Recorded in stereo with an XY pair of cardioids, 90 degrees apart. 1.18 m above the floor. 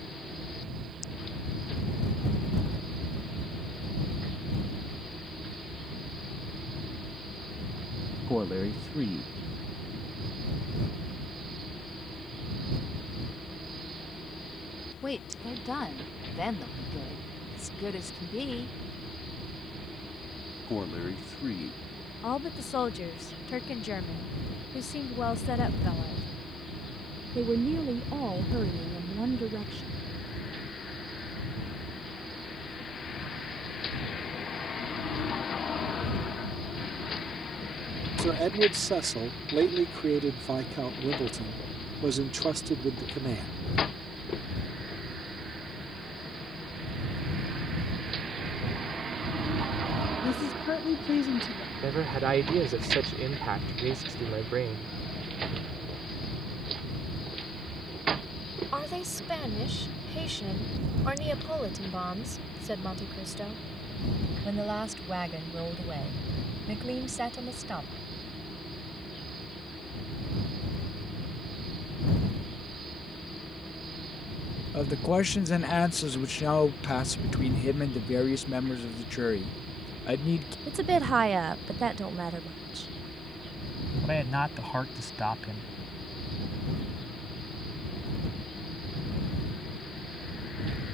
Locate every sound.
8.3 s a man speaking: 5° left
15.0 s a woman speaking: 30° left
20.7 s a man speaking: 40° left
22.2 s a woman speaking: 55° left
27.4 s a woman speaking: 40° right
38.2 s a man speaking: 50° right
50.2 s a woman speaking: 60° left
51.8 s a man speaking: 70° right
58.7 s a woman speaking: 10° right
64.4 s a woman speaking: 20° right
74.7 s a man speaking: 35° left
80.7 s a woman speaking: 45° right
84.0 s a man speaking: 5° left